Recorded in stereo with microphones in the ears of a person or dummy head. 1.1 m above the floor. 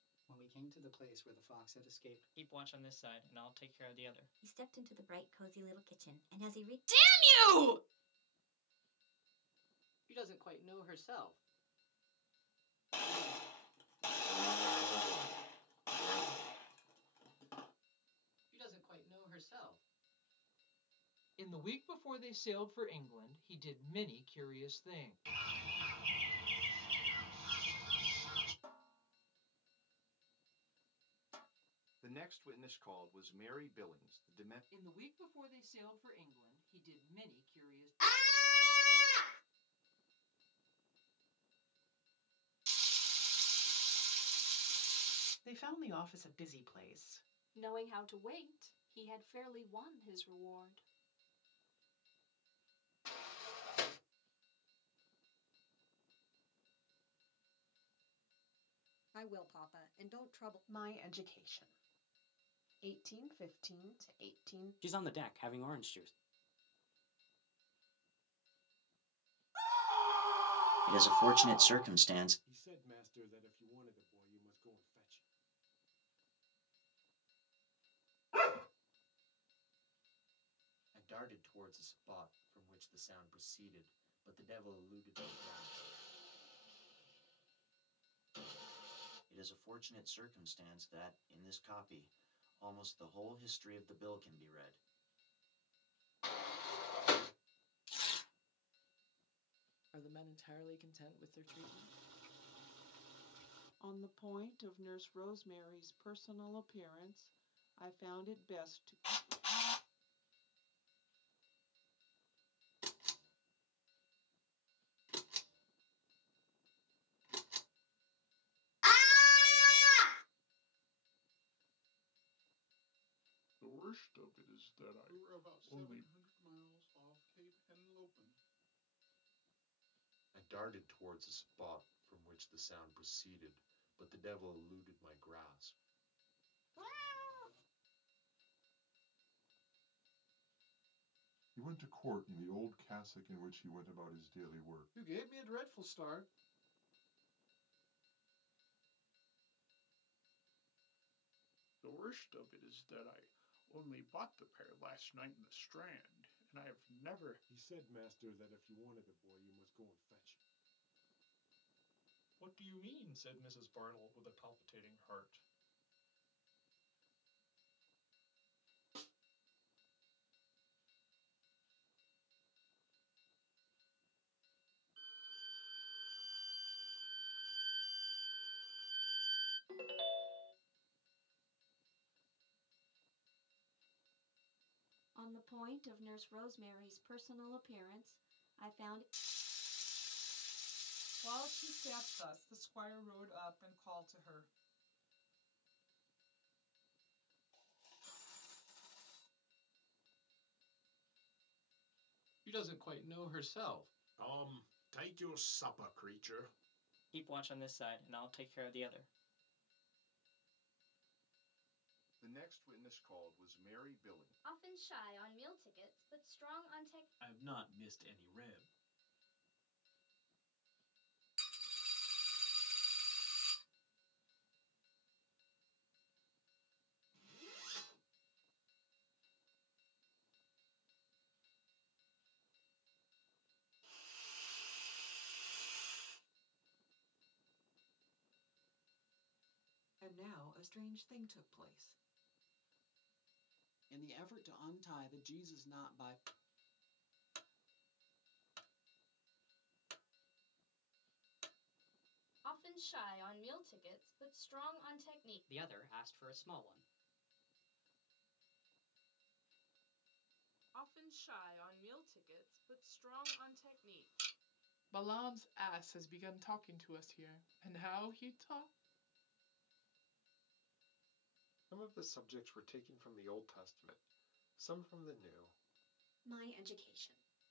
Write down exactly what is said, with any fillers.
When we came to the place where the fox had escaped, keep watch on this side, and I'll take care of the other. He stepped into the bright, cozy little kitchen, and as he reached— Damn you! She doesn't quite know herself. She doesn't quite know herself. In the week before they sailed for England, he did many curious things. The next witness called was Mary Billings, the domestic. In the week before they sailed for England, he did many curious. They found the office a busy place. Knowing how to wait, he had fairly won his reward. I will, Papa, and don't trouble my education. eighteen fifteen to eighteen. She's on the deck having orange juice. It is a fortunate circumstance. He said, Master, that if you wanted the boy, you must go and fetch him. And darted towards a spot from which the sound proceeded, but the devil eluded his grasp. It is a fortunate circumstance that, in this copy, almost the whole history of the bill can be read. Are the men entirely content with their treatment? On the point of Nurse Rosemary's personal appearance, I found it best to... The worst of it is that I... We were about only... seven hundred miles off Cape Henlopen. I darted towards the spot from which the sound proceeded, but the devil eluded my grasp. He went to court in the old cassock in which he went about his daily work. You gave me a dreadful start. The worst of it is that I only bought the pair last night in the Strand, and I have never... He said, Master, that if you wanted the boy, you must go and fetch him. What do you mean? Said Missus Bartle with a palpitating heart. On the point of Nurse Rosemary's personal appearance, I found... While she sat thus, the squire rode up and called to her. She doesn't quite know herself. Um, take your supper, creature. Keep watch on this side, and I'll take care of the other. The next witness called was Mary Billings. Often shy on meal tickets, but strong on tech. I've not missed any rib. And now a strange thing took place. In the effort to untie the Jesus knot by... Often shy on meal tickets, but strong on technique. The other asked for a small one. Often shy on meal tickets, but strong on technique. Balaam's ass has begun talking to us here, and how he talks. Some of the subjects were taken from the Old Testament, some from the New. My education.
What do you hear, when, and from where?
0.3 s a man speaking: 35° left (ahead or behind), 1.2 m
2.4 s a man speaking: 35° left (ahead or behind), 0.7 m
4.4 s a woman speaking: 55° right (ahead or behind), 0.6 m
6.9 s a shout: 75° right (ahead or behind), 0.5 m
10.1 s a man speaking: 45° left (ahead or behind), 0.7 m
12.9 s a blender: 20° left (ahead or behind), 0.7 m
18.5 s a man speaking: 25° right (ahead or behind), 1.5 m
21.4 s a woman speaking: 30° left (ahead or behind), 1.0 m
25.2 s a bird: 30° right (ahead or behind), 1.4 m
28.6 s a cupboard door: 10° right (ahead or behind), 0.8 m
32.0 s a man speaking: 5° right (ahead or behind), 0.6 m
34.7 s a woman speaking: 35° right (ahead or behind), 0.9 m
38.0 s a scream: 45° left (ahead or behind), 1.1 m
42.7 s frying: 35° right (ahead or behind), 0.8 m
45.5 s a woman speaking: 55° left (ahead or behind), 1.0 m
47.5 s a woman speaking: 65° left (ahead or behind), 1.2 m
53.0 s a sliding door: 65° left (ahead or behind), 0.8 m
59.1 s a woman speaking: 50° left (ahead or behind), 0.6 m
60.7 s a woman speaking: 20° left (ahead or behind), 0.7 m
64.8 s a man speaking: 25° left (ahead or behind), 0.5 m
69.5 s a scream: 15° right (ahead or behind), 0.6 m
70.9 s a man speaking: 45° right (ahead or behind), 0.7 m
72.5 s a man speaking: 30° right (ahead or behind), 0.7 m
78.3 s a dog barking: 5° right (ahead or behind), 1.4 m
80.9 s a man speaking: 40° right (ahead or behind), 1.2 m
85.2 s sawing: 25° right (ahead or behind), 1.5 m
89.3 s a man speaking: 35° right (ahead or behind), 1.2 m
96.2 s a sliding door: 50° left (ahead or behind), 1.3 m
97.9 s tearing paper: 35° left (ahead or behind), 0.8 m
99.9 s a man speaking: 40° left (ahead or behind), 0.5 m
101.5 s boiling: 75° right (ahead or behind), 1.0 m
103.8 s a woman speaking: 25° left (ahead or behind), 0.6 m
109.0 s a camera shutter: 30° left (ahead or behind), 0.5 m
112.8 s a camera shutter: 15° right (ahead or behind), 1.4 m
118.8 s a scream: 55° left (ahead or behind), 1.1 m
123.6 s a man speaking: 25° left (ahead or behind), 0.7 m
125.1 s a man speaking: 30° right (ahead or behind), 1.2 m
130.3 s a man speaking: 30° right (ahead or behind), 1.2 m
136.8 s a cat meowing: 5° right (ahead or behind), 0.9 m
141.6 s a man speaking: 15° right (ahead or behind), 0.6 m
144.9 s a man speaking: 50° left (ahead or behind), 1.0 m
151.8 s a man speaking: 60° left (ahead or behind), 0.8 m
157.5 s a man speaking: 30° right (ahead or behind), 0.5 m
162.4 s a man speaking: 30° left (ahead or behind), 1.1 m
168.9 s a snare drum: 35° right (ahead or behind), 0.8 m
175.0 s a violin: 25° right (ahead or behind), 1.6 m
179.7 s a ringtone: 30° right (ahead or behind), 0.5 m
185.2 s a woman speaking: 30° right (ahead or behind), 0.8 m
189.1 s frying: 60° left (ahead or behind), 0.9 m
191.2 s a woman speaking: 20° right (ahead or behind), 1.6 m
197.5 s a dropped coin: 60° left (ahead or behind), 1.1 m
202.5 s a man speaking: 25° left (ahead or behind), 1.0 m
204.2 s a man speaking: 60° right (ahead or behind), 0.7 m
207.1 s a man speaking: 30° left (ahead or behind), 0.7 m
212.2 s a man speaking: 15° right (ahead or behind), 0.9 m
214.4 s a woman speaking: 15° right (ahead or behind), 1.3 m
217.2 s a man speaking: centre (ahead or behind), 1.3 m
221.4 s a dropped coin: 5° right (ahead or behind), 0.5 m
227.1 s a zipper: 85° right, 1.1 m
233.8 s a hiss: 65° right (ahead or behind), 0.6 m
240.0 s a woman speaking: 5° right (ahead or behind), 1.4 m
243.9 s a woman speaking: 50° left (ahead or behind), 0.7 m
246.3 s a clunk: 75° right (ahead or behind), 0.8 m
252.4 s a woman speaking: 25° left (ahead or behind), 1.2 m
255.5 s a man speaking: 40° left (ahead or behind), 1.0 m
260.7 s a woman speaking: 85° right, 0.7 m
263.2 s ticking: 80° right, 0.9 m
264.9 s a woman speaking: 50° left (ahead or behind), 0.6 m
271.7 s a man speaking: 75° left (ahead or behind), 0.9 m
276.2 s a woman speaking: 30° right (ahead or behind), 1.2 m